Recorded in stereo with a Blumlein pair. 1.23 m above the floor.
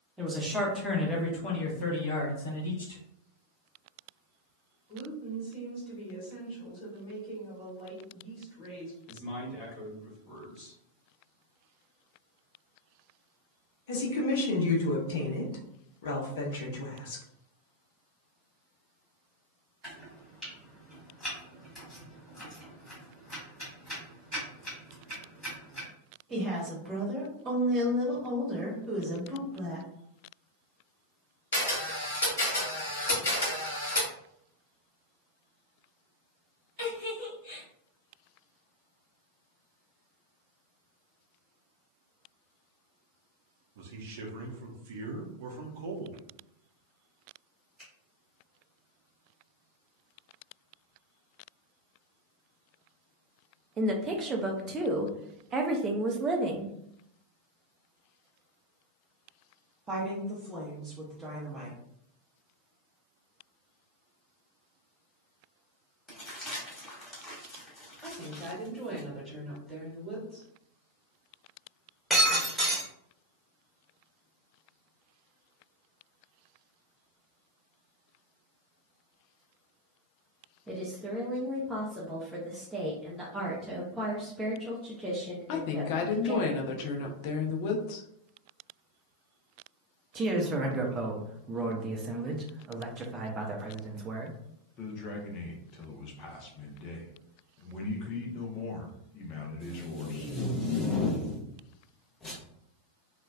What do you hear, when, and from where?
0.2 s a man speaking: 15° right, 1.0 m; by 3.0 s 65° left, 1.2 m
4.9 s a woman speaking: 45° left, 1.3 m
9.1 s a man speaking: 35° left, 1.3 m
13.9 s a woman speaking: 60° left, 0.8 m
19.8 s chopping: 15° left, 1.6 m
26.3 s a woman speaking: 15° right, 1.1 m
31.5 s a camera shutter: 65° left, 1.2 m
36.8 s a giggle: 60° left, 1.1 m
43.8 s a man speaking: 55° right, 0.7 m
47.8 s a finger snap: 15° right, 1.0 m
53.8 s a woman speaking: 25° right, 0.6 m
59.9 s a woman speaking: 15° right, 0.7 m
66.1 s crumpling: 20° left, 1.5 m
68.0 s a woman speaking: 10° left, 1.6 m
72.1 s breaking glass: 10° right, 1.1 m
80.7 s a woman speaking: 5° right, 0.6 m
85.5 s a woman speaking: 50° left, 0.5 m
90.2 s a man speaking: 20° right, 0.6 m
94.8 s a man speaking: 35° left, 0.8 m
99.6 s tape being pulled: 15° left, 0.7 m